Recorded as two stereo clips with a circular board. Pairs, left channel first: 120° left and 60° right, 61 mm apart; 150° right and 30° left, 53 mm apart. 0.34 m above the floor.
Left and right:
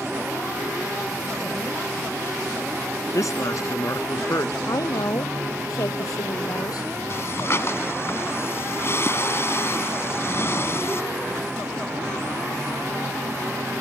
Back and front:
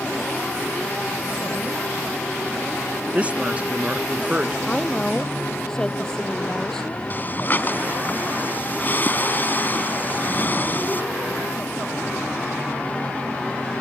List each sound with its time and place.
3.1 s a woman speaking: 95° left
4.7 s a woman speaking: 130° left
7.1 s breathing: 160° left